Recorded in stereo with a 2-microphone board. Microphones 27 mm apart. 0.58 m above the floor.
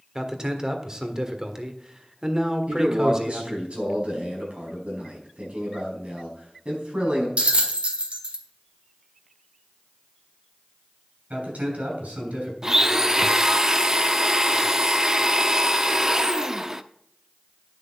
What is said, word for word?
Got the tent up with some difficulty, and now He pretty could walk the cozy after. streets all day and a part of the night, thinking about Nell and thrilling. Got the tent up with some difficulty.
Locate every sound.
0.1 s a man speaking: 30° right (ahead or behind), 1.5 m
2.7 s a man speaking: 50° right (ahead or behind), 5.5 m
7.4 s a bell: 55° right (ahead or behind), 1.8 m
11.3 s a man speaking: 75° right (ahead or behind), 5 m
12.6 s a blender: 25° right (ahead or behind), 0.5 m